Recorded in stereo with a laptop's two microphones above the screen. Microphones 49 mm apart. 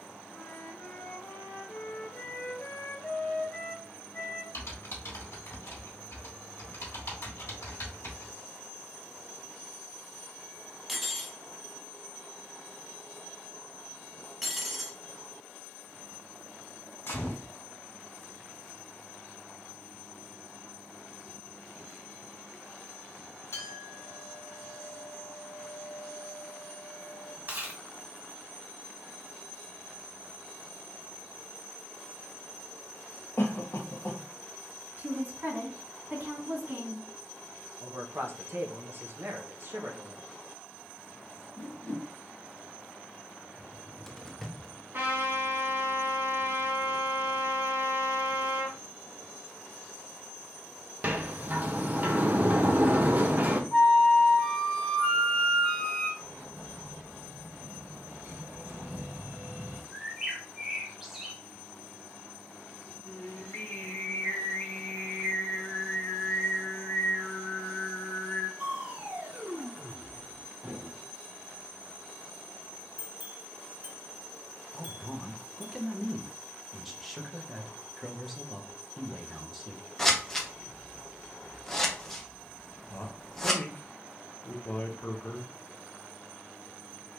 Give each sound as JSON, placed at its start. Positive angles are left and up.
{"t": 0.3, "sound": "a flute", "side_deg": 40, "distance_m": 1.3}
{"t": 4.5, "sound": "typing on a keyboard", "side_deg": 65, "distance_m": 1.4}
{"t": 10.9, "sound": "cutlery clinking", "side_deg": -5, "distance_m": 0.7}
{"t": 17.1, "sound": "a gunshot", "side_deg": 55, "distance_m": 1.7}
{"t": 23.5, "sound": "a clink", "side_deg": 75, "distance_m": 1.0}
{"t": 27.5, "sound": "chewing", "side_deg": -40, "distance_m": 1.9}
{"t": 33.4, "sound": "a cough", "side_deg": 60, "distance_m": 1.0}
{"t": 35.0, "sound": "a woman speaking", "side_deg": -50, "distance_m": 1.9}
{"t": 37.8, "sound": "a man speaking", "side_deg": -50, "distance_m": 0.7}
{"t": 41.6, "sound": "a whoosh", "side_deg": 35, "distance_m": 1.4}
{"t": 43.6, "sound": "a cupboard door", "side_deg": 5, "distance_m": 0.7}
{"t": 44.9, "sound": "a trumpet", "side_deg": -50, "distance_m": 1.1}
{"t": 51.0, "sound": "a sliding door", "side_deg": -40, "distance_m": 0.5}
{"t": 53.7, "sound": "a flute", "side_deg": 25, "distance_m": 1.4}
{"t": 56.2, "sound": "an explosion", "side_deg": -50, "distance_m": 1.9}
{"t": 59.9, "sound": "a bird", "side_deg": -10, "distance_m": 0.8}
{"t": 63.0, "sound": "singing", "side_deg": 60, "distance_m": 1.1}
{"t": 68.6, "sound": "crushing", "side_deg": -25, "distance_m": 0.5}
{"t": 73.0, "sound": "a bell", "side_deg": -35, "distance_m": 0.8}
{"t": 74.7, "sound": "a man speaking", "side_deg": 0, "distance_m": 0.7}
{"t": 80.0, "sound": "scissors", "side_deg": 10, "distance_m": 0.6}
{"t": 82.9, "sound": "a man speaking", "side_deg": 40, "distance_m": 0.6}